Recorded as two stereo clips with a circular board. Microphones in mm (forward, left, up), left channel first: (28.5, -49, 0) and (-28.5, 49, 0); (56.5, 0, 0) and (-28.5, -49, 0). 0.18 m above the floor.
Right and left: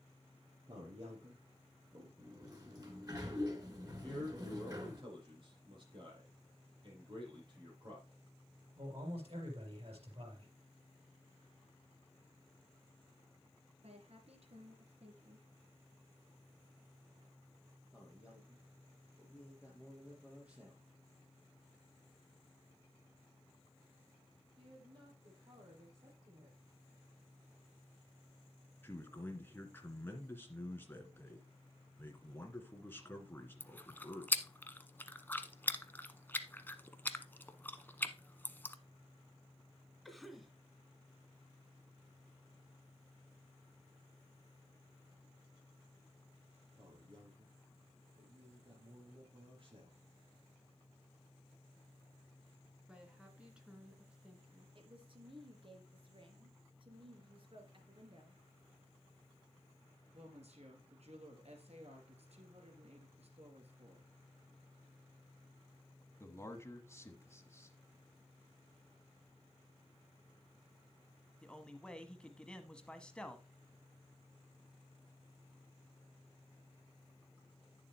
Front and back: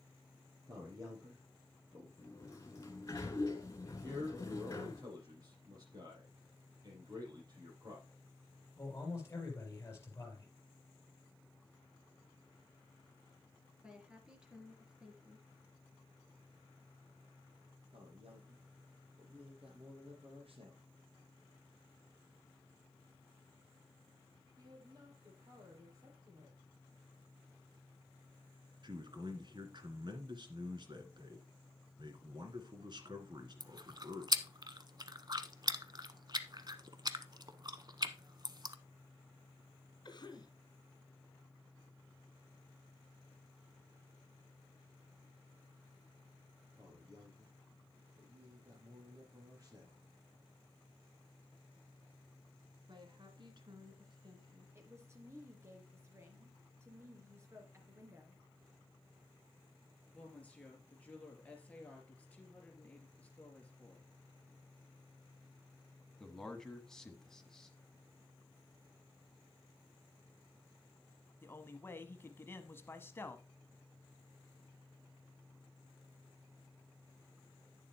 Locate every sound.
0.7 s a man speaking: 160° left, 3.5 m
2.2 s a sliding door: 80° left, 2.5 m
4.0 s a man speaking: 165° left, 6.5 m
8.8 s a man speaking: 95° left, 4 m
13.8 s a woman speaking: 130° left, 3 m
17.9 s a man speaking: 160° right, 5.5 m
24.6 s a woman speaking: 160° left, 6 m
28.8 s a man speaking: 130° right, 2 m
33.6 s chewing: 130° right, 0.8 m
40.0 s a cough: 30° left, 1.7 m
46.8 s a man speaking: 160° left, 4.5 m
52.9 s a woman speaking: 160° right, 2.5 m
54.8 s a woman speaking: 150° left, 3 m
60.1 s a woman speaking: 105° left, 3 m
66.2 s a man speaking: 45° right, 1.3 m
71.4 s a man speaking: 10° left, 1.0 m